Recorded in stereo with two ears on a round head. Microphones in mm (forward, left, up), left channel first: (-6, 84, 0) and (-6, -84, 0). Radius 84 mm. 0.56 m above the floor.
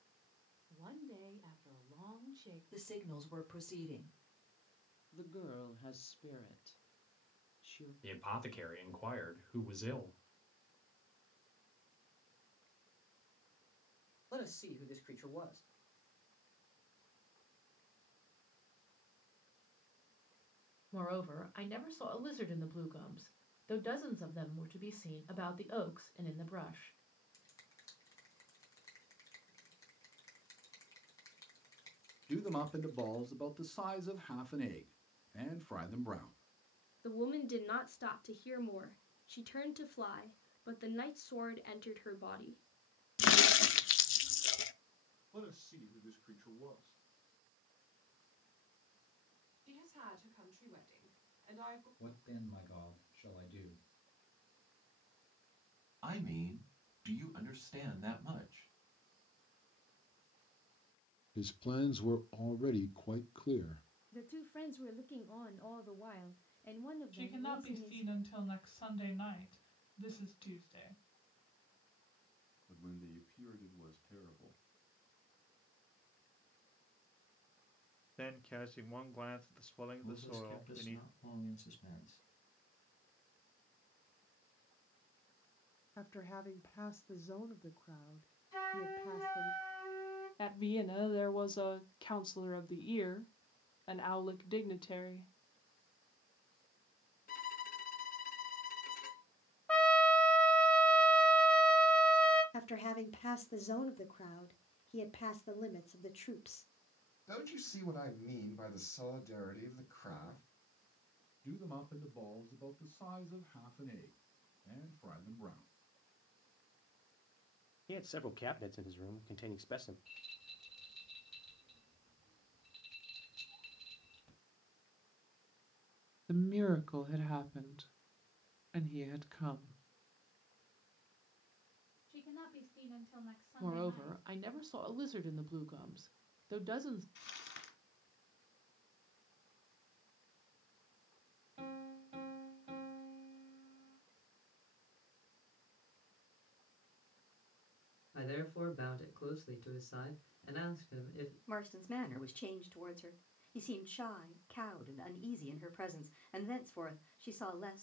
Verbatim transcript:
One day, after a long chase, the signals were proceeding. The girl has spirit. She... The apothecary inquired who was ill. Let us see who this creature was. Moreover, I never saw a lizard in the blue gums, though dozens of them were to be seen about the oaks and in the brush. Do them up into balls about the size of half an egg, and fry them brown. The woman did not stop to hear more. She turned to fly, but the knight's sword entered her body. Let us see who this creature was. She has had her country wedding, and I... What then, my God, shall I do? I mean, do you understand that much? His plans were already quite clear. The two friends were looking on all the while, and one of them... She cannot be seen his... until next Sunday night. This is Tuesday. But when they appeared, it was terrible. Then, casting one glance at the swelling of the soil kept us beneath... not long in suspense. After having passed the zone of the crowd, he had passed the... At Vienna there was a counselor of the ear, an Aulic dignitary. After having passed the zone of the crowd, he had passed the limits of the troops. Don't you see what I mean by the solidarity of the craft? Do them up into balls about the size of half an egg, and fry them brown. He had several cabinets in his room containing specimens. The miracle had happened, and he had come. She cannot be seen until next Sunday Moreover, night. I never saw a lizard in the blue gums, though dozens... I therefore bound it closely to his side and asked him if... Marston's manner was changed towards her. He seemed shy, cowed, and uneasy in her presence, and thenceforth she saw less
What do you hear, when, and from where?
0.7 s a woman speaking: 20° right (ahead or behind), 1.9 m
2.7 s a woman speaking: 5° left (ahead or behind), 2.5 m
5.1 s a woman speaking: 30° left (ahead or behind), 1.0 m
8.0 s a man speaking: 5° left (ahead or behind), 2.5 m
14.3 s a man speaking: 15° left (ahead or behind), 2 m
20.9 s a woman speaking: 10° left (ahead or behind), 1.8 m
27.3 s a finger snap: 20° left (ahead or behind), 3 m
32.3 s a man speaking: centre (ahead or behind), 0.9 m
37.0 s a woman speaking: 55° left (ahead or behind), 1.0 m
43.2 s a crack: 70° left (ahead or behind), 0.5 m
45.3 s a man speaking: 10° right (ahead or behind), 3.5 m
49.7 s a woman speaking: 25° right (ahead or behind), 3 m
52.0 s a man speaking: 65° left (ahead or behind), 1.9 m
56.0 s a man speaking: 20° right (ahead or behind), 4 m
61.4 s a man speaking: 25° left (ahead or behind), 0.6 m
64.1 s a woman speaking: 10° left (ahead or behind), 0.9 m
67.1 s a woman speaking: 25° left (ahead or behind), 3 m
72.7 s a man speaking: 5° left (ahead or behind), 3.5 m
78.2 s a man speaking: 5° left (ahead or behind), 0.6 m
80.0 s a man speaking: 40° left (ahead or behind), 3.5 m
86.0 s a woman speaking: 15° left (ahead or behind), 0.6 m
88.5 s a flute: 25° left (ahead or behind), 4 m
90.4 s a woman speaking: 25° left (ahead or behind), 0.7 m
97.3 s a violin: 45° left (ahead or behind), 0.9 m
99.7 s a trumpet: 5° left (ahead or behind), 1.0 m
102.5 s a woman speaking: 35° left (ahead or behind), 1.2 m
107.3 s a man speaking: 15° left (ahead or behind), 3 m
111.4 s a man speaking: 10° left (ahead or behind), 3 m
117.9 s a man speaking: 20° left (ahead or behind), 0.7 m
120.0 s a rattle: centre (ahead or behind), 4 m
126.3 s a woman speaking: 5° right (ahead or behind), 0.7 m
132.1 s a woman speaking: 20° left (ahead or behind), 2.5 m
133.6 s a woman speaking: 20° right (ahead or behind), 0.7 m
137.2 s crumpling: 60° left (ahead or behind), 1.7 m
141.6 s a piano: 35° right (ahead or behind), 1.6 m
148.1 s a man speaking: 70° left (ahead or behind), 1.8 m
151.5 s a woman speaking: 10° left (ahead or behind), 1.4 m